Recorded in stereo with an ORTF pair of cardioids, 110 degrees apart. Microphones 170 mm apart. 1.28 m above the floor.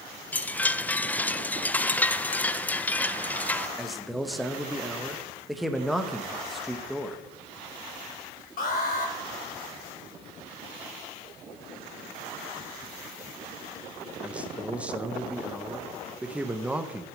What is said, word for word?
As the bell sounded the hour, there came a knocking at the street door. As the bell sounded the hour, there came a knocking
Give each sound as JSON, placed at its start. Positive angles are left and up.
{"t": 0.3, "sound": "a chime", "azimuth_deg": 10, "distance_m": 0.5}
{"t": 3.8, "sound": "a man speaking", "azimuth_deg": 0, "distance_m": 1.5}
{"t": 8.6, "sound": "an alarm", "azimuth_deg": 55, "distance_m": 5.5}
{"t": 14.2, "sound": "a man speaking", "azimuth_deg": -10, "distance_m": 1.1}